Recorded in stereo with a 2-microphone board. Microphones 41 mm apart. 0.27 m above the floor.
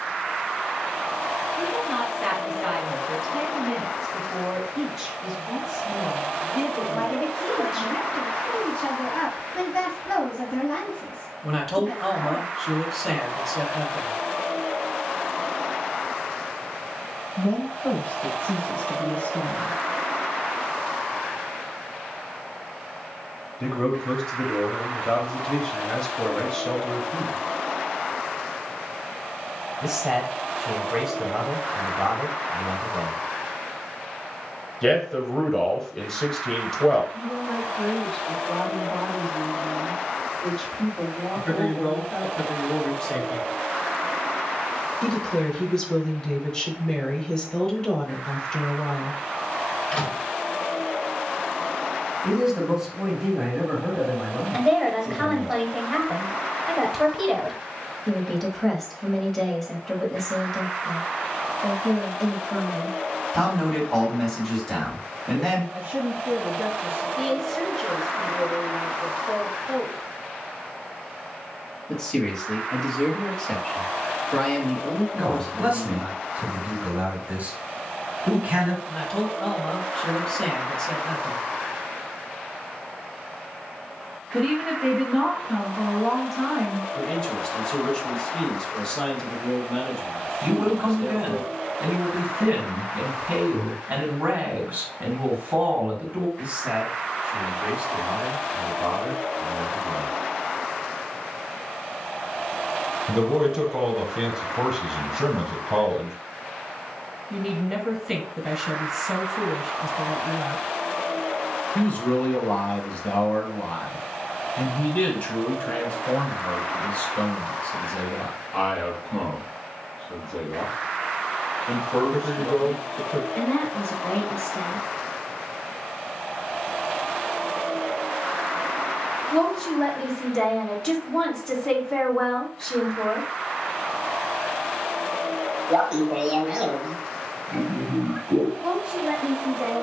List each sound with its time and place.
1.6 s a woman speaking: 10° right (ahead or behind), 1.0 m
6.9 s a woman speaking: 40° left (ahead or behind), 1.6 m
11.4 s a man speaking: 5° left (ahead or behind), 1.2 m
17.4 s a woman speaking: 55° left (ahead or behind), 1.7 m
23.6 s a man speaking: 20° left (ahead or behind), 0.9 m
29.8 s a man speaking: 15° right (ahead or behind), 1.0 m
34.8 s a man speaking: 10° left (ahead or behind), 1.0 m
37.1 s a woman speaking: 20° left (ahead or behind), 1.6 m
41.4 s a man speaking: 20° left (ahead or behind), 1.5 m
45.0 s a woman speaking: 20° left (ahead or behind), 1.0 m
49.9 s a microwave: 35° left (ahead or behind), 1.5 m
52.2 s a man speaking: 15° right (ahead or behind), 1.5 m
54.5 s a woman speaking: 5° right (ahead or behind), 1.0 m
58.1 s a woman speaking: 10° left (ahead or behind), 1.3 m
63.3 s a man speaking: 10° left (ahead or behind), 1.8 m
65.7 s a woman speaking: 65° right (ahead or behind), 2 m
67.2 s a woman speaking: 5° left (ahead or behind), 1.0 m
71.9 s a man speaking: 20° left (ahead or behind), 1.5 m
75.2 s a man speaking: 40° right (ahead or behind), 3 m
78.9 s a man speaking: 20° left (ahead or behind), 1.2 m
84.3 s a woman speaking: centre (ahead or behind), 1.5 m
87.0 s a man speaking: 25° left (ahead or behind), 1.3 m
90.4 s a man speaking: 50° right (ahead or behind), 2 m
96.4 s a man speaking: 35° right (ahead or behind), 2 m
103.1 s a man speaking: 20° right (ahead or behind), 1.1 m
107.3 s a woman speaking: 10° right (ahead or behind), 1.0 m
111.8 s a man speaking: 45° left (ahead or behind), 1.4 m
118.5 s a man speaking: 20° left (ahead or behind), 1.0 m
122.0 s a man speaking: 20° left (ahead or behind), 1.1 m
123.3 s a woman speaking: 65° left (ahead or behind), 3 m
129.3 s a woman speaking: 20° left (ahead or behind), 1.3 m
135.7 s laughter: 25° right (ahead or behind), 1.1 m
138.6 s a woman speaking: 25° right (ahead or behind), 1.0 m